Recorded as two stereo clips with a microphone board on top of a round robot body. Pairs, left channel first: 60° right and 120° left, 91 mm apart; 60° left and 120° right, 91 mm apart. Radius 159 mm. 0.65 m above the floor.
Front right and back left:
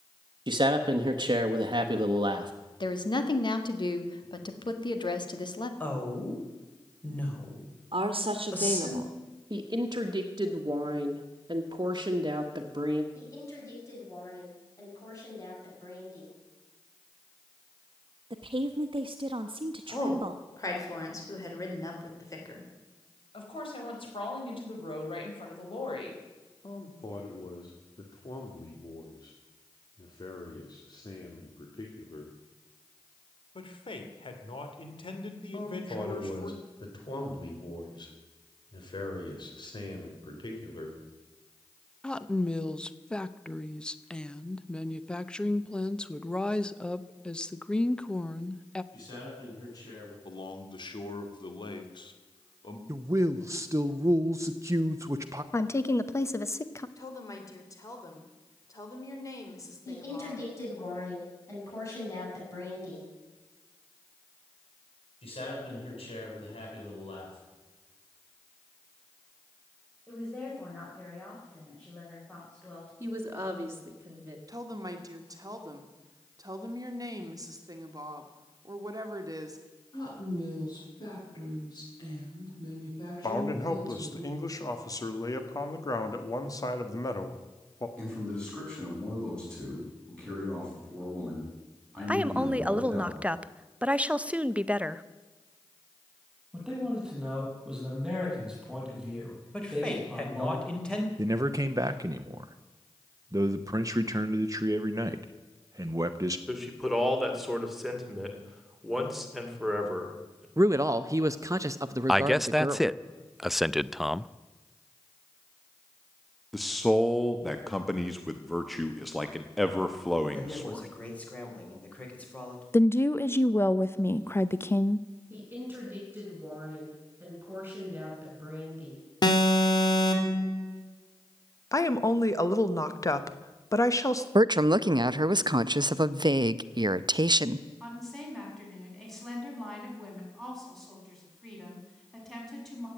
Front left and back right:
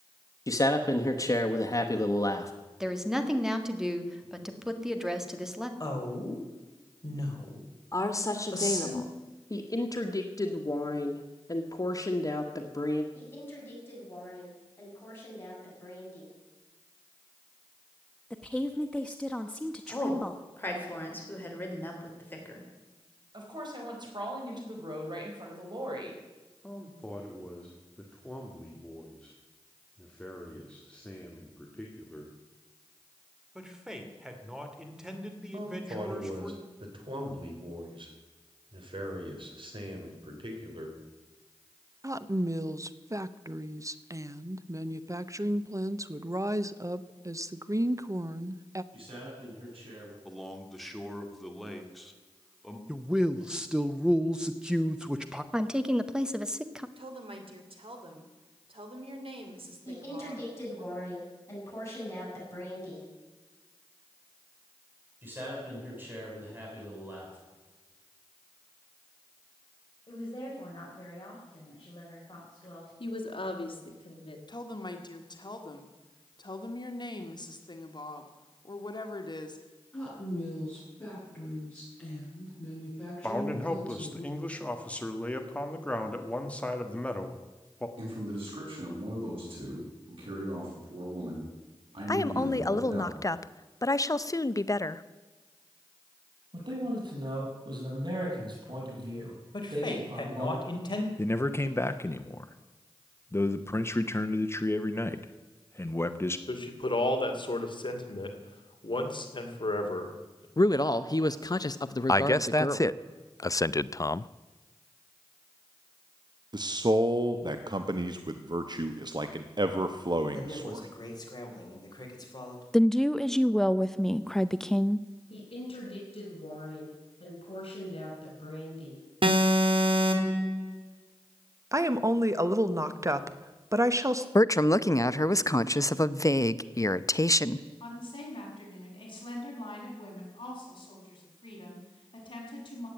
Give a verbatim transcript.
She sat up in her chair with a happy little laugh. There is nothing now to do but to put the address to this letter. Oh, no. Are such available? He interdicted wine and portioned out the brandy. He interdicted wine and portioned out the brandy. The pavement they stood on seemed to tremble, oh, cried Florence, who had ridden up with the vicar. Of course I went sprawling into the road right in front of the lorry. Tom thought it was the Twombly boys, nefarious, Sam in particular. But fate had not intended the adventurers for... thought it was the Twombly boys, nefarious, Sam in particular. Cotton mills, factories, and manufacturing plants would rise up as the green corn... She sat up in her chair along the shore of the lakes. Um, the will still rules the cubes which... I'm taking the place of a sitcom. Tell them, my dear, tell them. Tell them your name, Missus He interdicted wine and portioned out the brandy. She sat up in her chair with a happy little laugh. It was therefore not very often that she let her thoughts dwell. He was obviously convinced. Tell them, my dear, tell them. Tell them your name, Missus Thingabob, or whatever it is. Cotton mills, factories, and manufacturing... Bound and helpless, the English officer lay upon the ground at one side of the meadow. And from the description of one of those two who carried off the poor woman... I, I am only a little knocked up, but I shall soon be better. What they wanted to know was an American's point of view. But fate had not intended... They never came back anymore, though the prince returned to the tree every night and wept his... So she put all that sort of sentiment once and forever. Through it all, he was conscious of the regard I guess of the that's girl. It, assented Tom. The soul that companies with virtue is like an ever-flowing sword. There was a great scrambling, and the crickets frolicked. Then do as you will with me, cried the king. He interdicted wine and portioned out the brandy. I am only a little knocked up, but I shall... Bertram, looking at her, was conscious of a vague irritation. On the same afternoon, a slender line of women, also soldiers of freedom, attempted to...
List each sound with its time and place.
0.5 s a man speaking: 100° left, 1.2 m
2.8 s a woman speaking: 35° right, 2.0 m
5.8 s a woman speaking: 10° left, 4 m
7.9 s a woman speaking: 110° left, 1.3 m
9.5 s a woman speaking: 95° left, 1.5 m
13.1 s a woman speaking: 5° right, 7.5 m
18.3 s a woman speaking: 145° left, 1.1 m
19.9 s a woman speaking: 10° right, 3.5 m
23.3 s a woman speaking: 85° right, 5 m
26.6 s a man speaking: 20° right, 2 m
33.5 s a man speaking: 35° right, 2.5 m
35.5 s a man speaking: 95° right, 4 m
42.0 s a woman speaking: 135° right, 1.0 m
48.9 s a man speaking: 110° right, 9 m
50.2 s a man speaking: 30° right, 2.5 m
52.9 s a man speaking: 160° left, 1.0 m
55.5 s a woman speaking: 45° right, 1.2 m
57.0 s a woman speaking: 115° right, 3 m
59.9 s a woman speaking: straight ahead, 9 m
65.2 s a man speaking: 50° right, 6.5 m
70.1 s a woman speaking: 15° left, 5 m
73.0 s a woman speaking: 55° left, 2.0 m
74.5 s a woman speaking: 80° left, 1.7 m
79.9 s a woman speaking: 10° right, 8 m
83.2 s a man speaking: 15° right, 1.7 m
88.0 s a man speaking: 140° right, 6 m
92.1 s a woman speaking: 50° left, 0.8 m
96.5 s a man speaking: 155° right, 8 m
99.5 s a man speaking: 20° left, 3.5 m
101.2 s a man speaking: 100° left, 1.0 m
106.5 s a man speaking: 30° left, 2.5 m
110.6 s a man speaking: 80° left, 0.7 m
112.1 s a man speaking: 35° left, 0.5 m
116.5 s a man speaking: 150° right, 0.9 m
120.3 s a man speaking: 15° left, 4 m
122.7 s a woman speaking: 20° right, 0.7 m
125.3 s a woman speaking: 50° left, 4 m
129.2 s an alarm: 100° right, 1.9 m
131.7 s a woman speaking: 90° right, 1.2 m
134.3 s a woman speaking: 105° left, 0.7 m
137.8 s a woman speaking: 25° left, 5.5 m